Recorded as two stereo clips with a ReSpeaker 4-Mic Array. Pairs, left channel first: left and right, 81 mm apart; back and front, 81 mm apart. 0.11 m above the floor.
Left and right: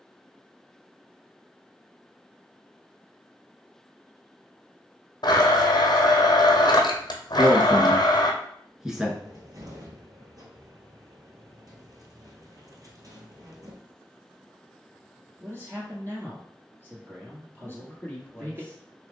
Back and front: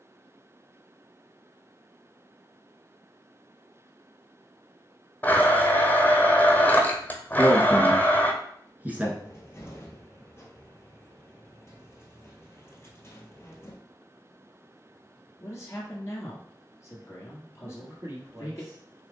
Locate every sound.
5.2 s a blender: 115° left, 0.9 m
7.3 s a man speaking: 20° right, 1.2 m
9.2 s a cupboard door: 125° right, 1.3 m
15.4 s a man speaking: 140° right, 2 m
17.6 s a man speaking: 25° left, 2.5 m